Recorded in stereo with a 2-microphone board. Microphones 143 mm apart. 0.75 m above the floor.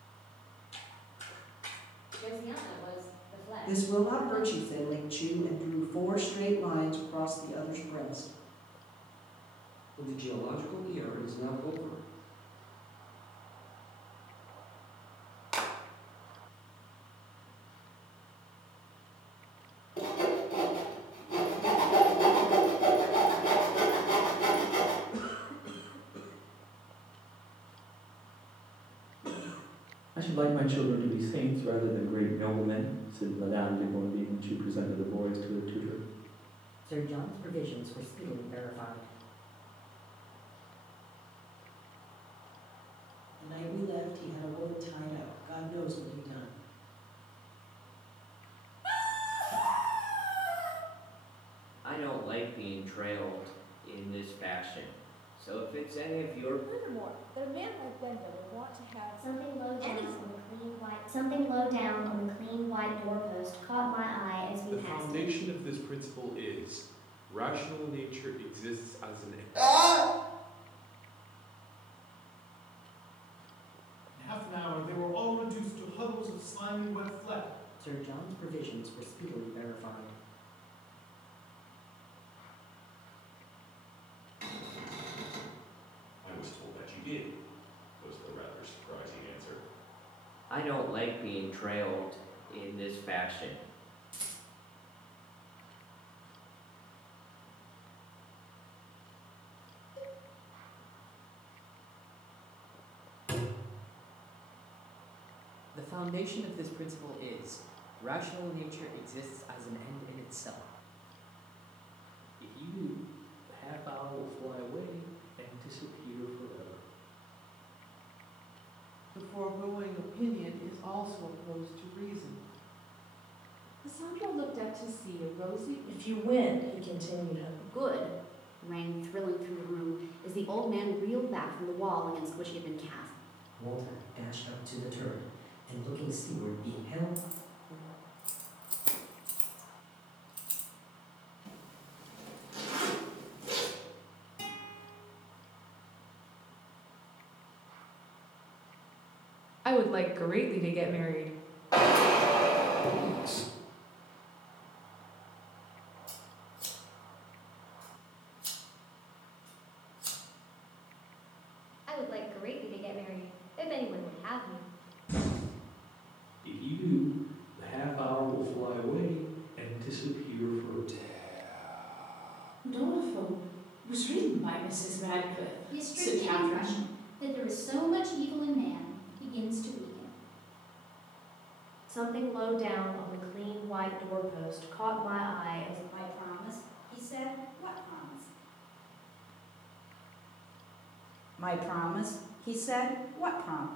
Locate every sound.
0.7 s footsteps: 45° left (ahead or behind), 1.0 m; by 2.8 s 65° left (ahead or behind), 2.5 m
2.2 s a woman speaking: 25° left (ahead or behind), 1.4 m
3.7 s a woman speaking: 40° left (ahead or behind), 1.3 m
10.0 s a man speaking: 70° left (ahead or behind), 1.4 m
15.5 s a clap: centre (ahead or behind), 1.0 m
20.0 s sawing: 65° left (ahead or behind), 1.4 m
25.1 s a cough: 30° left (ahead or behind), 0.8 m
30.1 s a man speaking: 35° right (ahead or behind), 1.4 m
36.9 s a man speaking: 15° left (ahead or behind), 1.2 m
43.4 s a woman speaking: 70° right (ahead or behind), 1.7 m
48.8 s laughter: 30° left (ahead or behind), 1.2 m
51.8 s a man speaking: 40° left (ahead or behind), 1.1 m
56.7 s a woman speaking: 35° right (ahead or behind), 0.5 m
59.2 s a woman speaking: 50° left (ahead or behind), 1.2 m
61.1 s a woman speaking: 50° right (ahead or behind), 1.2 m
64.7 s a man speaking: 10° right (ahead or behind), 0.7 m
69.5 s a scream: 10° right (ahead or behind), 0.8 m
74.1 s a man speaking: 70° left (ahead or behind), 2.0 m
77.8 s a man speaking: 40° left (ahead or behind), 1.0 m
84.4 s a cupboard door: 70° right (ahead or behind), 1.6 m
86.2 s a man speaking: 40° left (ahead or behind), 1.7 m
90.5 s a man speaking: 10° left (ahead or behind), 1.1 m
94.1 s a rattle: 35° right (ahead or behind), 1.0 m
100.0 s a cowbell: 60° left (ahead or behind), 1.1 m
103.3 s a thud: 10° left (ahead or behind), 0.8 m
105.7 s a man speaking: 20° right (ahead or behind), 0.5 m
112.4 s a man speaking: 30° right (ahead or behind), 1.0 m
119.2 s a woman speaking: 10° right (ahead or behind), 0.9 m
123.8 s a woman speaking: 25° right (ahead or behind), 1.2 m
125.9 s a woman speaking: 65° right (ahead or behind), 1.5 m
127.6 s a woman speaking: centre (ahead or behind), 0.6 m
133.6 s a man speaking: 65° right (ahead or behind), 2 m
137.2 s keys jangling: 35° right (ahead or behind), 0.7 m
141.4 s a zipper: 40° right (ahead or behind), 1.0 m
144.4 s a guitar: 65° left (ahead or behind), 1.3 m
149.7 s a woman speaking: centre (ahead or behind), 0.7 m
151.7 s a drill: 25° left (ahead or behind), 0.9 m
156.1 s scissors: 35° right (ahead or behind), 1.1 m
161.9 s a woman speaking: 5° left (ahead or behind), 0.9 m
165.1 s an explosion: 10° left (ahead or behind), 0.6 m
166.4 s a man speaking: 75° left (ahead or behind), 2 m
170.9 s whispering: 50° right (ahead or behind), 0.6 m
172.6 s a woman speaking: 55° right (ahead or behind), 1.5 m
175.7 s a woman speaking: 25° right (ahead or behind), 1.8 m
181.9 s a woman speaking: 5° right (ahead or behind), 1.4 m
185.9 s a woman speaking: 75° left (ahead or behind), 2 m
191.4 s a woman speaking: 15° left (ahead or behind), 0.9 m